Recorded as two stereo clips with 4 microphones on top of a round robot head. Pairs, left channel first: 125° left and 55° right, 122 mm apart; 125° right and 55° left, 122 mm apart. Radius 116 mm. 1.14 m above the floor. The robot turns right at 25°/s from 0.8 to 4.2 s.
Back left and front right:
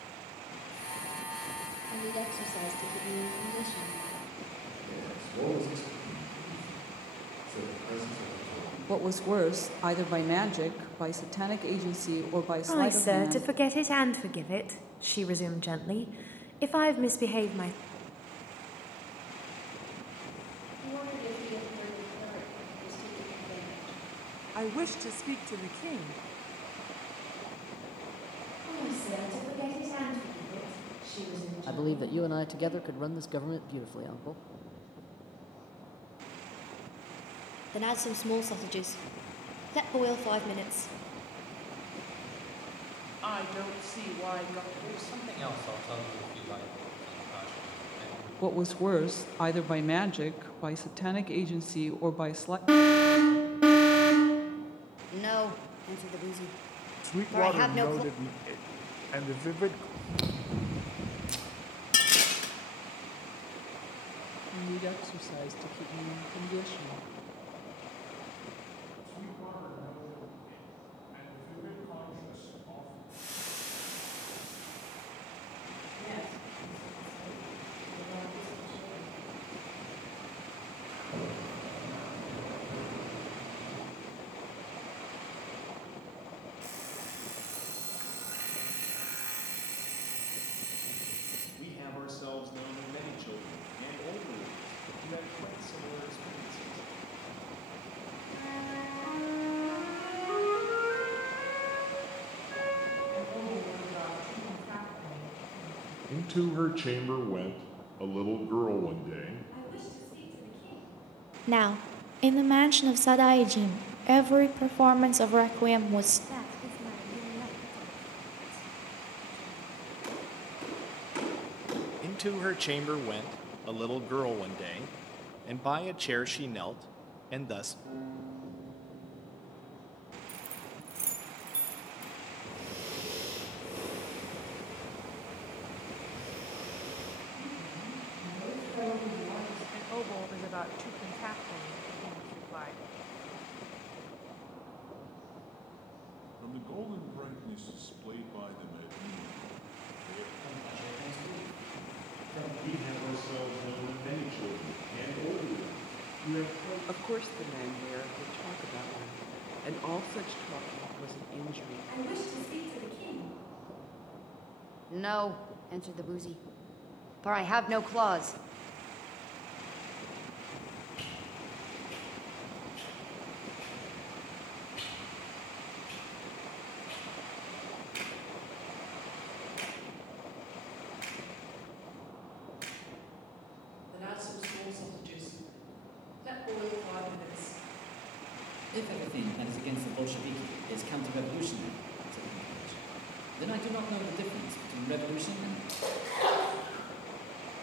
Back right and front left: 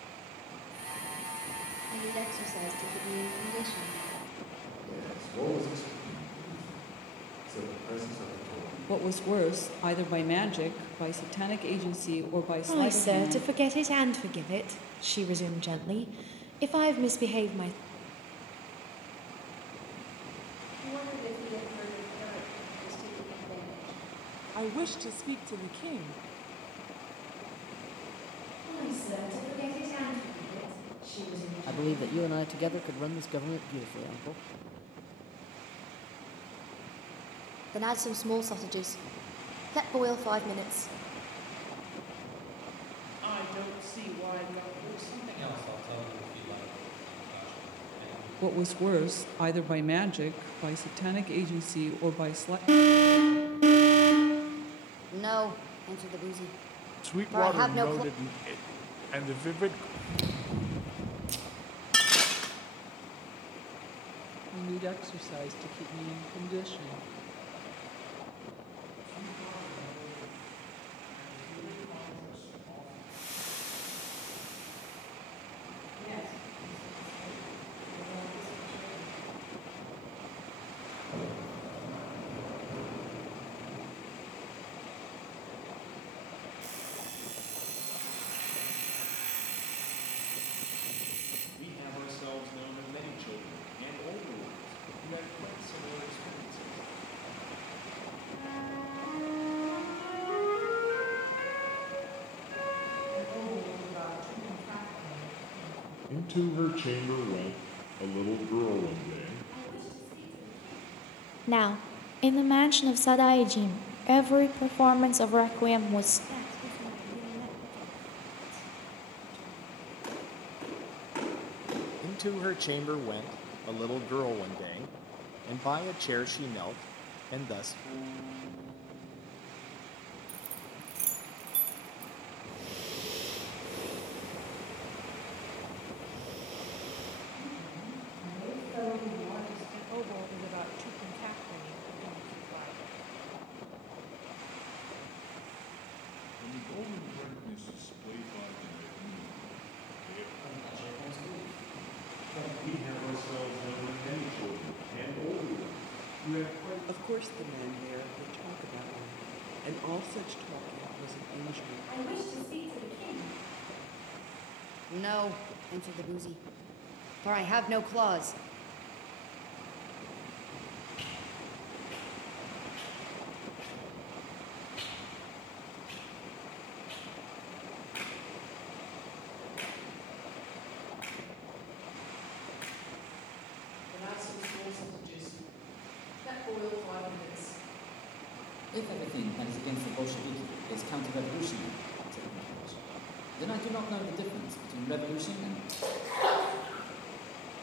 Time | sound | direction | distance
1.9 | a woman speaking | 65° left | 1.8 m
4.8 | a man speaking | 60° right | 4.5 m
8.9 | a woman speaking | 120° right | 1.0 m
12.7 | a woman speaking | 55° left | 0.9 m
20.8 | a woman speaking | 170° left | 3.5 m
24.6 | a woman speaking | 10° left | 0.8 m
28.7 | a woman speaking | 120° right | 3.5 m
31.7 | a man speaking | 175° right | 0.5 m
37.7 | a woman speaking | 115° left | 0.8 m
43.2 | a woman speaking | 35° left | 2 m
44.7 | a man speaking | 35° left | 2.5 m
48.4 | a woman speaking | 40° left | 0.5 m
52.7 | an alarm | 25° left | 2.5 m
55.1 | a woman speaking | 110° left | 0.8 m
57.0 | a man speaking | 145° left | 0.6 m
60.0 | chewing | 30° left | 1.2 m
61.9 | dishes clattering | 150° left | 0.8 m
64.5 | a woman speaking | 140° left | 0.6 m
69.0 | a man speaking | 165° right | 8 m
73.1 | frying | 160° right | 6 m
76.0 | a woman speaking | 160° right | 8 m
80.9 | a sliding door | 5° right | 7 m
86.6 | an alarm clock | 15° left | 1.0 m
91.6 | a man speaking | 175° right | 2 m
98.2 | a flute | 150° right | 6.5 m
103.1 | a woman speaking | 5° right | 5.5 m
106.1 | a man speaking | 140° right | 1.1 m
109.5 | a woman speaking | 165° left | 9 m
111.5 | a woman speaking | 85° right | 0.5 m
116.3 | a woman speaking | 20° left | 1.8 m
120.0 | a clap | 55° right | 8.5 m
122.0 | a man speaking | 140° right | 0.7 m
127.8 | a guitar | 55° right | 3.5 m
130.3 | keys jangling | 15° left | 0.6 m
132.5 | breathing | 15° left | 1.0 m
137.4 | a woman speaking | 25° right | 6.5 m
139.7 | a woman speaking | 40° left | 1.2 m
146.4 | a man speaking | 105° right | 1.6 m
150.4 | a man speaking | 65° right | 4.5 m
152.6 | a man speaking | 170° left | 8.5 m
156.9 | a woman speaking | 45° left | 1.2 m
161.9 | a woman speaking | 45° right | 6.5 m
164.9 | a woman speaking | 30° left | 0.6 m
171.0 | a whoosh | 155° left | 9 m
177.9 | a crack | 50° right | 1.1 m
183.9 | a woman speaking | 60° right | 6 m
188.7 | a man speaking | 65° right | 1.9 m
195.7 | a splash | 165° left | 8.5 m